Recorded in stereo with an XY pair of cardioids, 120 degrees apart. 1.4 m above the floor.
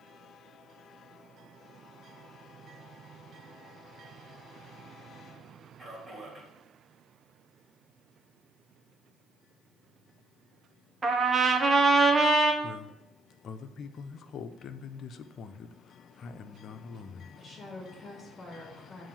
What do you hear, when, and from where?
5.8 s a man speaking: 15° right, 2.5 m
11.0 s a trumpet: 30° right, 0.8 m
12.6 s a man speaking: 50° left, 0.5 m
17.4 s a woman speaking: 25° left, 1.4 m